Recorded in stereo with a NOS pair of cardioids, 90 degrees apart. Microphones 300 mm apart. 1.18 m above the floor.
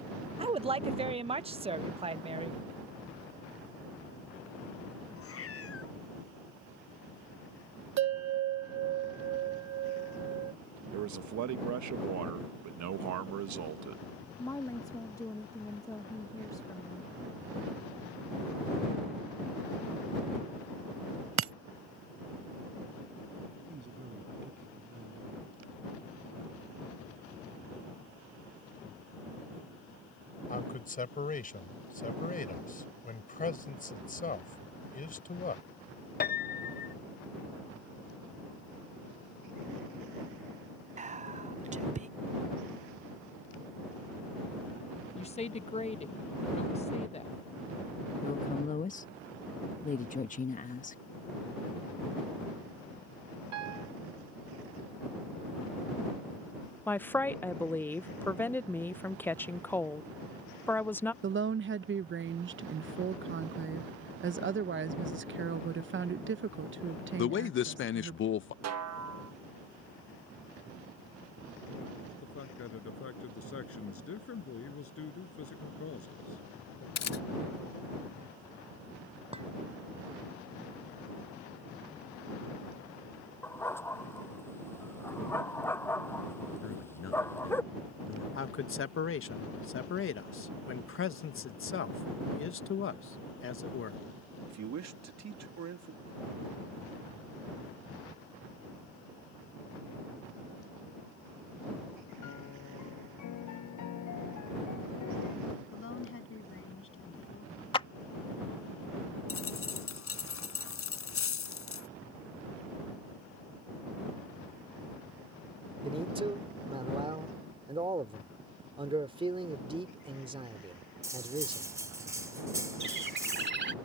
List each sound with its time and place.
0.4 s a woman speaking: 20° right
5.2 s a cat meowing: 45° left
8.0 s a bell: 65° right
10.9 s a man speaking: 65° right
14.4 s a woman speaking: 10° left
21.4 s breaking glass: 65° right
23.7 s a man speaking: 35° right
30.5 s a man speaking: 25° left
36.2 s a piano: 30° left
41.0 s whispering: 25° right
45.1 s a woman speaking: 20° left
48.2 s a woman speaking: 25° left
53.5 s a piano: 60° right
56.9 s a woman speaking: 5° left
61.2 s a woman speaking: 40° right
67.2 s a man speaking: 40° left
68.6 s a snare drum: 55° right
72.2 s a man speaking: 45° left
77.0 s a camera shutter: 55° left
79.3 s a clink: 20° right
83.4 s a dog barking: 5° left
86.6 s a man speaking: 55° left
88.3 s a man speaking: 45° left
94.5 s a man speaking: 60° right
102.2 s a piano: 70° left
105.7 s a woman speaking: 40° left
107.7 s a clap: 15° left
109.3 s a dropped coin: 45° left
115.8 s a man speaking: 15° right
121.0 s cutlery clinking: 10° right
122.8 s a bird: 35° right